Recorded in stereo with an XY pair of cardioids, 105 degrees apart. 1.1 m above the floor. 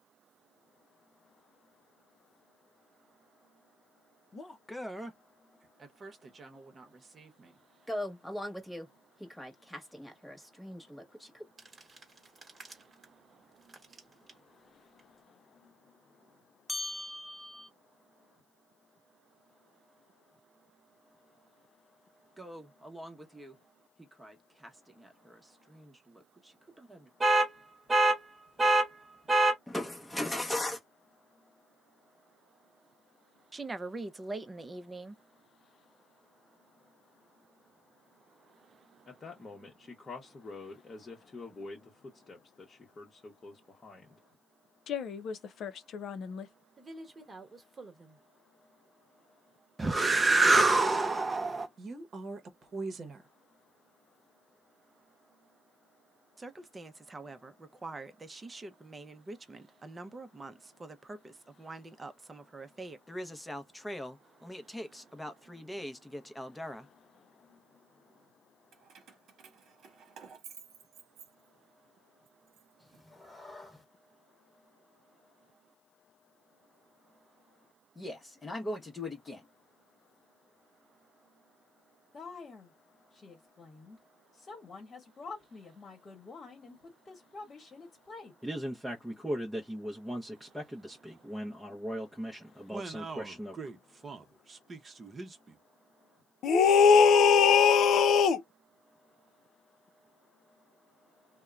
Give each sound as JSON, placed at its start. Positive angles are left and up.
{"t": 4.3, "sound": "a man speaking", "azimuth_deg": 40, "distance_m": 0.6}
{"t": 5.8, "sound": "a woman speaking", "azimuth_deg": -40, "distance_m": 1.0}
{"t": 7.9, "sound": "a woman speaking", "azimuth_deg": 0, "distance_m": 1.2}
{"t": 11.6, "sound": "crumpling", "azimuth_deg": -30, "distance_m": 1.2}
{"t": 16.7, "sound": "a bell", "azimuth_deg": 10, "distance_m": 0.6}
{"t": 22.4, "sound": "a woman speaking", "azimuth_deg": -10, "distance_m": 1.0}
{"t": 27.2, "sound": "an alarm", "azimuth_deg": -20, "distance_m": 1.0}
{"t": 29.7, "sound": "crushing", "azimuth_deg": 5, "distance_m": 0.8}
{"t": 33.5, "sound": "a woman speaking", "azimuth_deg": -20, "distance_m": 0.6}
{"t": 39.1, "sound": "a man speaking", "azimuth_deg": 30, "distance_m": 0.9}
{"t": 44.9, "sound": "a woman speaking", "azimuth_deg": 60, "distance_m": 0.6}
{"t": 46.8, "sound": "a woman speaking", "azimuth_deg": -30, "distance_m": 1.2}
{"t": 49.8, "sound": "a whoosh", "azimuth_deg": -25, "distance_m": 0.5}
{"t": 51.8, "sound": "a woman speaking", "azimuth_deg": -45, "distance_m": 0.9}
{"t": 56.4, "sound": "a woman speaking", "azimuth_deg": -20, "distance_m": 0.6}
{"t": 63.1, "sound": "a man speaking", "azimuth_deg": 5, "distance_m": 0.7}
{"t": 68.7, "sound": "keys jangling", "azimuth_deg": -70, "distance_m": 0.9}
{"t": 72.8, "sound": "a cat meowing", "azimuth_deg": 5, "distance_m": 1.2}
{"t": 78.0, "sound": "a man speaking", "azimuth_deg": 25, "distance_m": 0.8}
{"t": 82.1, "sound": "a woman speaking", "azimuth_deg": 35, "distance_m": 1.2}
{"t": 88.4, "sound": "a man speaking", "azimuth_deg": -5, "distance_m": 0.7}
{"t": 92.7, "sound": "a man speaking", "azimuth_deg": -35, "distance_m": 0.8}
{"t": 96.4, "sound": "a scream", "azimuth_deg": 65, "distance_m": 0.5}